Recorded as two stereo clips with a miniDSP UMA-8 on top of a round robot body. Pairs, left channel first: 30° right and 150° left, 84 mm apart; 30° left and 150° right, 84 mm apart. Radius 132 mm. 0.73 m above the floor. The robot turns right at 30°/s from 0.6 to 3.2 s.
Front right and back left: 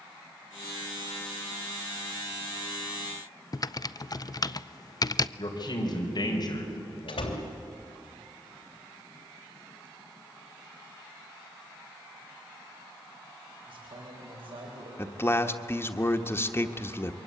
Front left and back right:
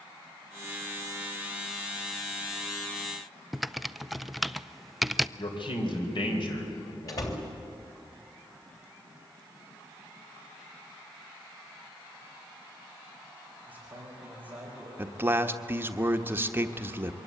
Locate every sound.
3.5 s typing on a keyboard: 60° right, 0.6 m
5.4 s a man speaking: 5° left, 4 m
7.1 s a door slam: 20° right, 3 m
13.7 s a man speaking: 140° left, 4.5 m
15.0 s a man speaking: 85° right, 1.2 m